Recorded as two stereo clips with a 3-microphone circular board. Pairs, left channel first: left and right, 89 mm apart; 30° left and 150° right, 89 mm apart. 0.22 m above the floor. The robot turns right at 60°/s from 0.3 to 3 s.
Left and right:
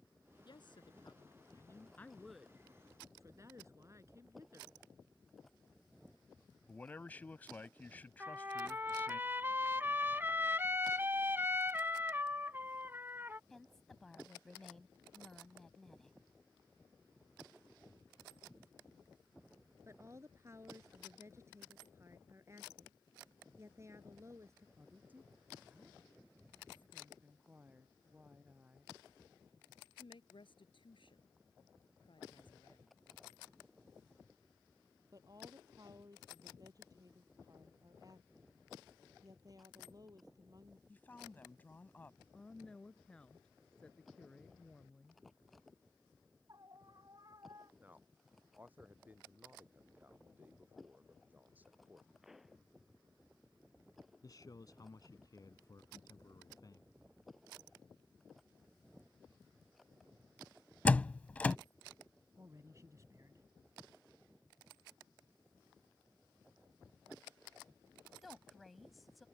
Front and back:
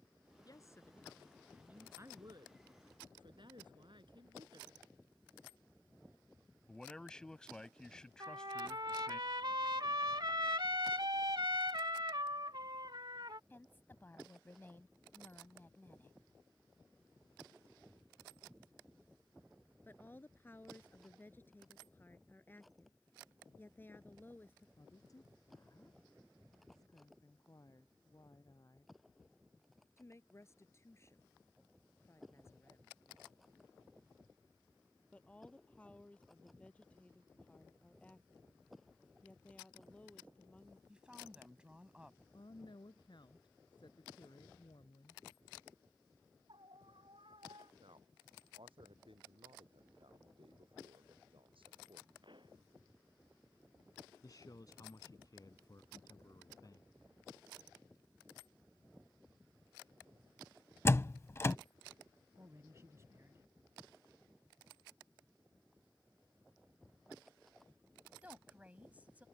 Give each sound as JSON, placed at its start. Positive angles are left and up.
{"t": 0.5, "sound": "a woman speaking", "azimuth_deg": 65}
{"t": 6.7, "sound": "a man speaking", "azimuth_deg": 90}
{"t": 8.2, "sound": "a trumpet", "azimuth_deg": -150}
{"t": 13.5, "sound": "a woman speaking", "azimuth_deg": 10}
{"t": 19.9, "sound": "a woman speaking", "azimuth_deg": -35}
{"t": 24.8, "sound": "a woman speaking", "azimuth_deg": -20}
{"t": 30.0, "sound": "a woman speaking", "azimuth_deg": 85}
{"t": 35.1, "sound": "a woman speaking", "azimuth_deg": -45}
{"t": 40.9, "sound": "a woman speaking", "azimuth_deg": 140}
{"t": 42.3, "sound": "a woman speaking", "azimuth_deg": 10}
{"t": 46.5, "sound": "a scream", "azimuth_deg": -135}
{"t": 47.8, "sound": "a man speaking", "azimuth_deg": -160}
{"t": 52.2, "sound": "a pop", "azimuth_deg": 180}
{"t": 54.2, "sound": "a man speaking", "azimuth_deg": 60}
{"t": 60.9, "sound": "a door slam", "azimuth_deg": 35}
{"t": 62.4, "sound": "a man speaking", "azimuth_deg": -115}
{"t": 68.2, "sound": "a woman speaking", "azimuth_deg": 180}